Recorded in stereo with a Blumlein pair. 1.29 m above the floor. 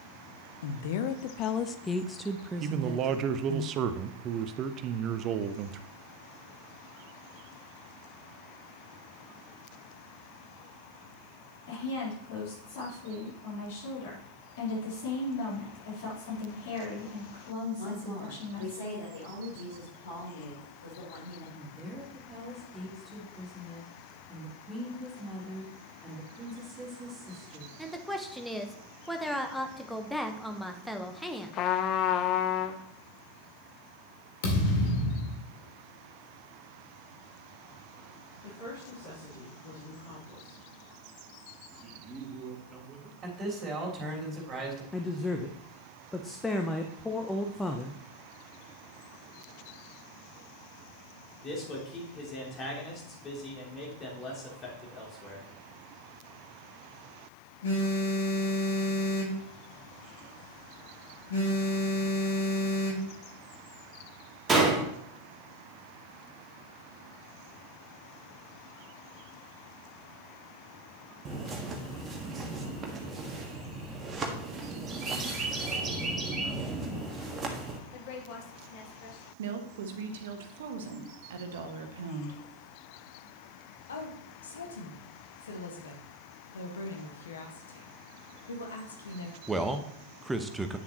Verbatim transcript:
And there at the palace gate stood Prison Even the Ant. lodger's little servant, who was thirteen years old and A hand closed softly on my shoulder, and at the same moment I felt something hairy and clumsy brushing my We say that the only Jesus Paul knew was the one he met. And there at the palace gate stood Prison Ant, and the queen his mother, and the princesses his sisters. And the question is whether I ought to go back on my fellow hand. The first necessity was an accomplice. At this they all turned and surprised. I deserve it, but spare my poor old father. This would keep his antagonists busy and make them less effective elsewhere. Milk was retailed frozen at a dollar a pound. Oh, certainly, said Elizabeth, though burning with curiosity. We will ask you next. Well, Chris took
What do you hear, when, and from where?
0.6 s a woman speaking: 60° left, 0.9 m; by 3.6 s 40° right, 1.1 m
2.6 s a man speaking: 35° right, 0.6 m
11.7 s a woman speaking: 55° left, 3.5 m
17.8 s a woman speaking: 65° left, 3.5 m
21.6 s a woman speaking: 15° right, 3.5 m
27.8 s a woman speaking: straight ahead, 1.1 m
31.5 s a trumpet: 35° left, 0.6 m
34.4 s a thud: 50° left, 2 m
38.4 s a woman speaking: 60° left, 3.5 m
41.7 s a man speaking: 10° right, 3 m
43.2 s a man speaking: 25° right, 3.5 m
44.9 s a man speaking: 5° left, 0.8 m
51.4 s a man speaking: 25° left, 3 m
57.6 s a phone buzzing: 60° left, 3 m
64.5 s a door slam: 15° right, 2.5 m
71.2 s a bird: 20° right, 1.6 m
77.9 s a woman speaking: 45° left, 1.4 m
79.4 s a woman speaking: 60° right, 1.2 m
83.9 s a woman speaking: 70° left, 1.7 m
89.5 s a man speaking: 10° right, 0.8 m